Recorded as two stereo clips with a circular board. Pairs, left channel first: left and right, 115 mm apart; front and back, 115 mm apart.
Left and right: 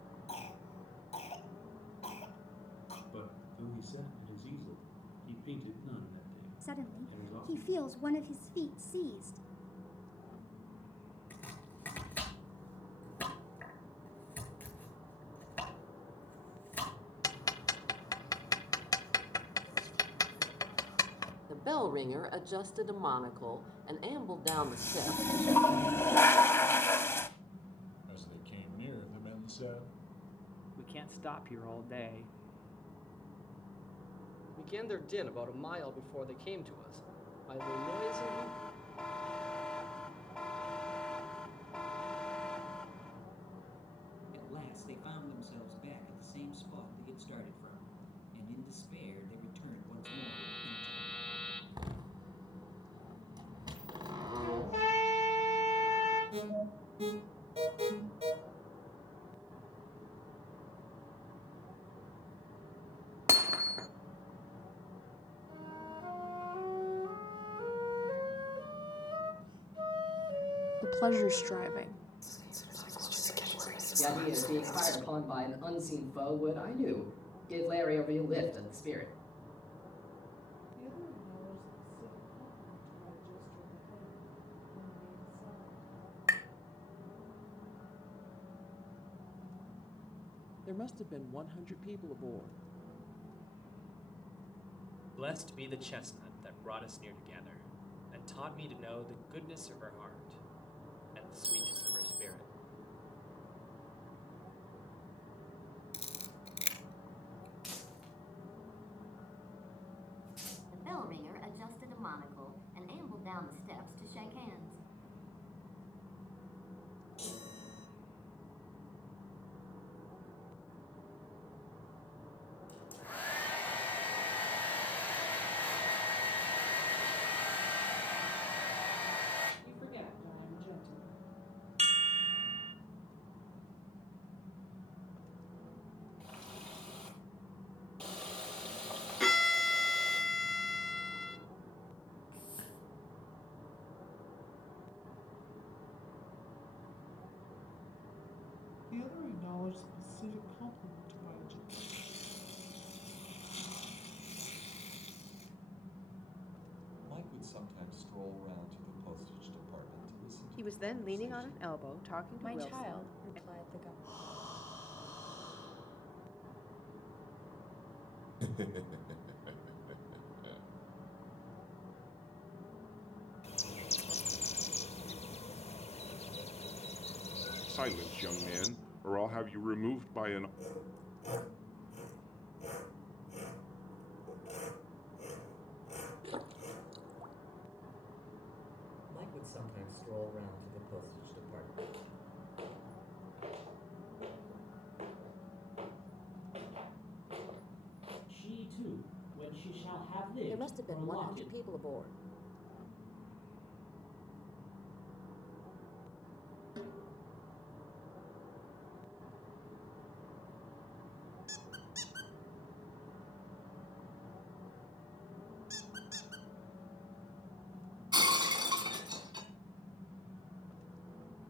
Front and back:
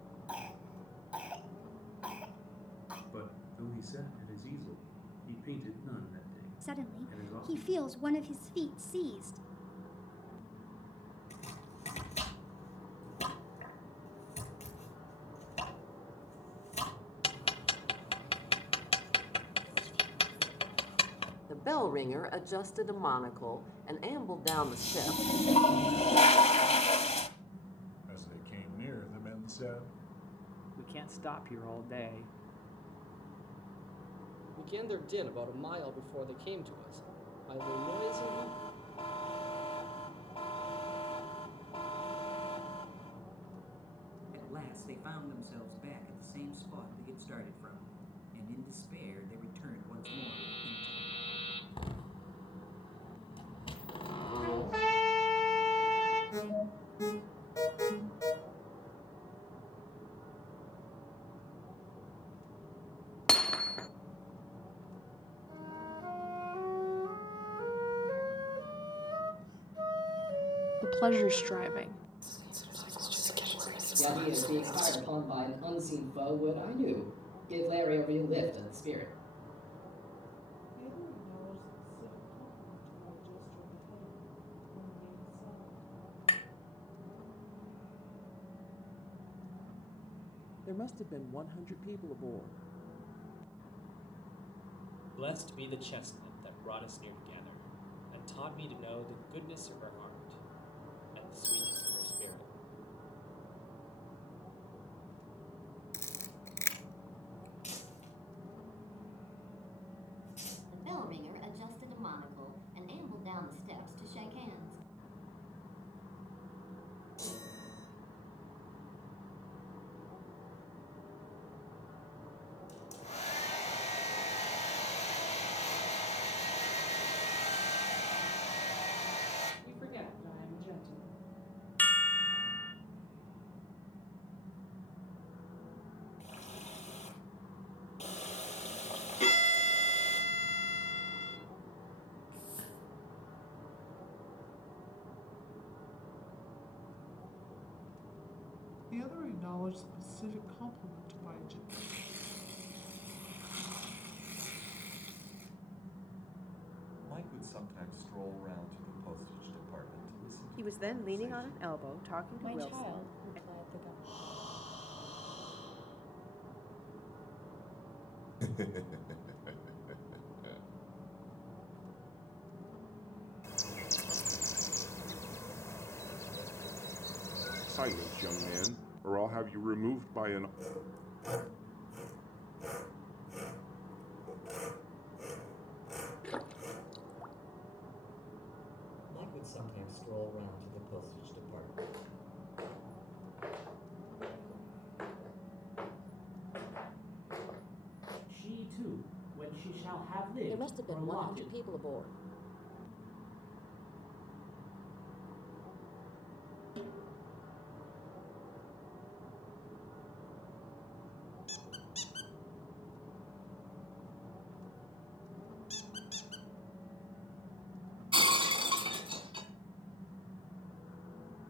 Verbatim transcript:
But though he sat at his easel, he painted none that day. Suddenly, he feels one of his feet seized. The bell ringer adjusted a monocle and ambled down the steps to say, as they came near, the men said, "We can't stop here all day." Began their din about a mile before they came to us. By their noise and At last they found themselves back at the same spot they had started from, and in despair they returned once more. Pleasure striving. Robbing is being fired upon by an unseen foe, what I knew. Did Larry over you lift in the spirit? There must have been one hundred people aboard. Blessed be the chestnut that brought us near together, and taught me to know the goodness of her heart, and the sweetness of her spirit. The bell ringer adjusted a monocle and ambled down the steps to shake hands. The other acknowledged the civic compliment by Jim. Mike would sometimes stroll around to the postage department to listen. He was then leaning on an elbow, talking to My Wilson. My child, replied the governor. Silence, young man, or I'll have you removed by an... Mike would sometimes stroll around to the postage department. She, too, when she shall have lived... There must have been one hundred people aboard.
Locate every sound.
0.3 s a cough: 100° left, 4 m
3.1 s a man speaking: 65° left, 7 m
6.6 s a woman speaking: 95° left, 1.1 m
11.3 s chopping: 15° left, 9 m
17.2 s ticking: 35° left, 1.0 m
21.5 s a woman speaking: 55° right, 1.5 m
24.5 s a toilet flushing: 20° left, 1.3 m
28.1 s a man speaking: 65° left, 2 m
30.8 s a man speaking: 35° left, 0.9 m
34.5 s a man speaking: 170° left, 1.5 m
37.6 s a buzzer: 10° left, 1.6 m
44.3 s a man speaking: 110° left, 4 m
50.0 s a buzzer: 5° left, 3 m
51.7 s a door slam: 40° right, 3 m
54.4 s a trumpet: 90° left, 8.5 m
56.3 s an alarm: 65° right, 4.5 m
63.3 s hammering: 75° right, 0.6 m
65.5 s a flute: 130° right, 2.5 m
70.8 s a woman speaking: 70° left, 0.7 m
72.2 s whispering: 140° left, 1.5 m
74.0 s a man speaking: 175° left, 6 m
80.8 s a woman speaking: 10° left, 7.5 m
86.3 s tapping: 30° right, 1.2 m
90.7 s a woman speaking: 10° left, 0.8 m
95.2 s a man speaking: 5° right, 2.5 m
101.4 s a clink: 110° right, 0.5 m
105.9 s a camera shutter: 65° left, 1.9 m
107.6 s crumpling: straight ahead, 8.5 m
110.7 s a woman speaking: 160° right, 5 m
117.2 s a chime: 65° left, 8.5 m
122.7 s a hair dryer: 15° left, 4.5 m
129.6 s a woman speaking: 55° left, 8 m
131.8 s a chime: 75° right, 0.9 m
136.2 s a running tap: 10° left, 10 m
139.2 s a violin: 5° left, 2.5 m
142.3 s a whoosh: 135° left, 5 m
148.9 s a woman speaking: 90° left, 3.5 m
151.7 s tearing paper: 105° left, 3.5 m
157.1 s a man speaking: 110° right, 4 m
160.6 s a woman speaking: 145° left, 0.7 m
162.4 s a woman speaking: 175° left, 2.5 m
164.0 s breathing: 25° left, 6 m
168.4 s laughter: 55° right, 2 m
173.4 s a bird: 65° left, 0.5 m
177.7 s a man speaking: 165° left, 0.8 m
180.6 s sawing: 90° left, 8.5 m
186.2 s a splash: 80° right, 0.9 m
189.1 s a man speaking: 15° right, 8.5 m
191.8 s footsteps: 125° right, 3 m; by 198.2 s 55° right, 3.5 m
198.3 s a man speaking: 110° left, 5 m
200.5 s a woman speaking: 35° left, 1.4 m
206.8 s a snare drum: 140° right, 4.5 m
211.5 s a squeak: 25° right, 1.3 m
218.1 s breaking glass: 140° right, 3 m